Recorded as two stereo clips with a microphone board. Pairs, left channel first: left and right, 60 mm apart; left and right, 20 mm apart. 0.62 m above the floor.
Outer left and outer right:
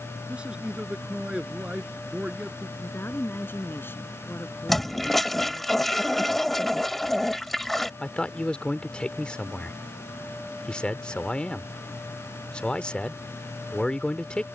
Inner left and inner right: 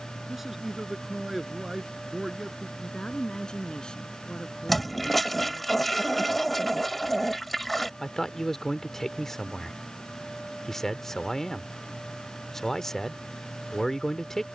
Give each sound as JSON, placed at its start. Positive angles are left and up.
{"t": 0.3, "sound": "a man speaking", "side_deg": -15}
{"t": 2.8, "sound": "a woman speaking", "side_deg": 35}
{"t": 4.7, "sound": "a toilet flushing", "side_deg": 5}
{"t": 8.0, "sound": "a man speaking", "side_deg": 15}